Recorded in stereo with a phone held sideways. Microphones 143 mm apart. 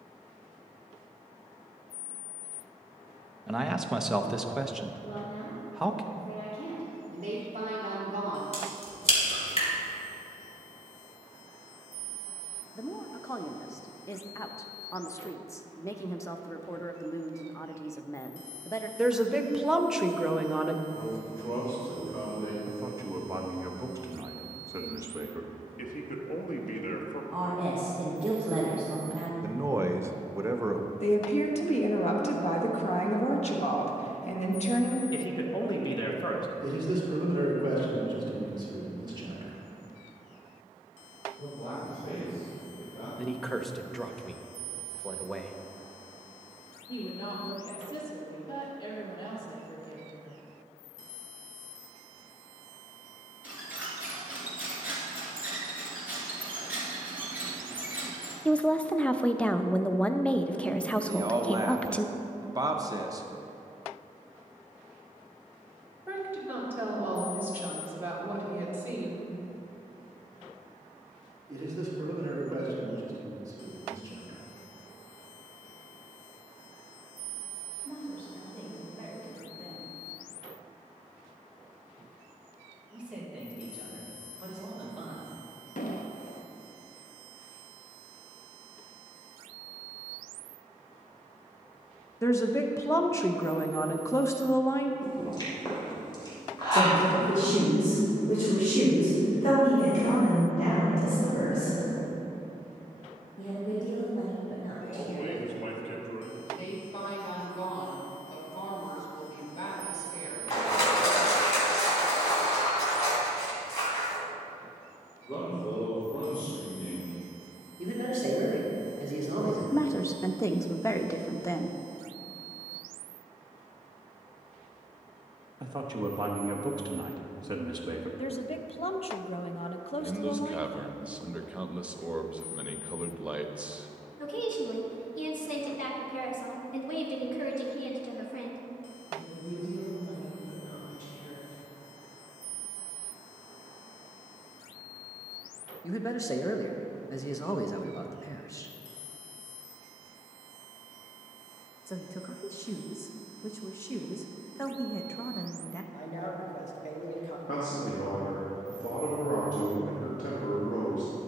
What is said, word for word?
And I ask myself this question. How can... They find I'm gone. The more a columnist is out on the streets, making himself the reporter of the moods and oddities of men, the better... There's a big plum tree growing on it. I thought you were binding your books tonight, said Miss Baker. If he could only be there for... R S in gilt letters on the panel. The noise, whatever... They appeared to be interrupted by the crying of Archibald, and then turning... If he could only be there first. It is this preliminary question that just answered in this chapter. What black face? Then he cursed and dropped me, fled away. He would not look at Cicely, but everyone else had forgiven him. He was less than halfway down when the one maid of Kara's household came laughed. up to... Bob says. Frank did not tell all of his chums about what he had seen. It is this preliminary question which is in this chapter. Matters and things are very different then. We say things to each other, but it's all in fun. There's a big plum tree growing on it, close to the line. Jack with shoes, which were shoes, though he had drawn them down into slippers. He had a good deal of money, but not much hair. His wife kept running. They find I'm gone. The farmers will be badly scared. Run, fellow, run, screaming. You had better stay early, as he is always... Matters and things were very different then. I thought you were binding your books tonight, said Miss Baker. There's a big plum tree growing on it close to the lake. In those caverns, under countless orbs of many colored lights. Occasionally, Ian sent it back a parasol and waved an encouraging hand to her friend. You had better say earlier, as he is always out about the parish. So he took off his shoes, which were shoes, though he had trodden them down. I now request Bailey to come. Constantly, however, the thought of Morocco and her temper arose.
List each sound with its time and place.
3.5 s a man speaking: 5° right (ahead or behind), 0.6 m
5.0 s a woman speaking: 45° left (ahead or behind), 1.9 m
7.1 s a woman speaking: 60° right (ahead or behind), 1.6 m
8.5 s a crack: 50° left (ahead or behind), 2.5 m
12.8 s a woman speaking: 20° left (ahead or behind), 0.6 m
19.0 s a woman speaking: 5° right (ahead or behind), 0.7 m
20.9 s a man speaking: 20° left (ahead or behind), 3.5 m
22.7 s a man speaking: 20° right (ahead or behind), 1.0 m
25.8 s a man speaking: 70° left (ahead or behind), 1.0 m
27.3 s a woman speaking: 10° right (ahead or behind), 1.4 m
29.4 s a man speaking: 20° right (ahead or behind), 0.6 m
31.0 s a woman speaking: 50° left (ahead or behind), 1.2 m
35.1 s a man speaking: 30° left (ahead or behind), 1.0 m
36.6 s a man speaking: 35° right (ahead or behind), 2.5 m
41.4 s a man speaking: 75° left (ahead or behind), 3 m
43.2 s a man speaking: centre (ahead or behind), 0.7 m
46.9 s a woman speaking: 40° left (ahead or behind), 2.5 m
53.4 s a squeak: 10° right (ahead or behind), 3 m
58.5 s a woman speaking: 10° left (ahead or behind), 0.5 m
61.1 s a man speaking: 25° right (ahead or behind), 0.7 m
66.1 s a woman speaking: 15° right (ahead or behind), 2.5 m
71.5 s a man speaking: 25° right (ahead or behind), 2.5 m
77.8 s a woman speaking: 15° left (ahead or behind), 3.5 m
82.9 s a man speaking: 10° right (ahead or behind), 3 m
85.8 s an explosion: 70° left (ahead or behind), 0.6 m
92.2 s a woman speaking: 20° left (ahead or behind), 0.5 m
95.0 s a pop: 30° left (ahead or behind), 3 m
96.7 s a woman speaking: 60° left (ahead or behind), 3.5 m
103.4 s a woman speaking: 60° left (ahead or behind), 1.4 m
104.9 s a man speaking: 60° left (ahead or behind), 2.0 m
106.4 s a woman speaking: 55° left (ahead or behind), 3 m
110.5 s crushing: 45° left (ahead or behind), 2.5 m
115.2 s a man speaking: 35° left (ahead or behind), 2.5 m
117.8 s a man speaking: 50° right (ahead or behind), 1.9 m
119.7 s a woman speaking: 20° left (ahead or behind), 0.6 m
125.6 s a man speaking: 30° right (ahead or behind), 1.0 m
128.2 s a woman speaking: 45° left (ahead or behind), 0.6 m
130.0 s a man speaking: 10° right (ahead or behind), 0.7 m
134.2 s a woman speaking: 65° left (ahead or behind), 1.7 m
139.1 s a woman speaking: 75° left (ahead or behind), 3.5 m
145.8 s a man speaking: 25° left (ahead or behind), 0.7 m
151.9 s a woman speaking: 20° left (ahead or behind), 0.6 m
155.9 s a man speaking: 55° left (ahead or behind), 1.7 m
157.5 s a man speaking: 65° left (ahead or behind), 1.4 m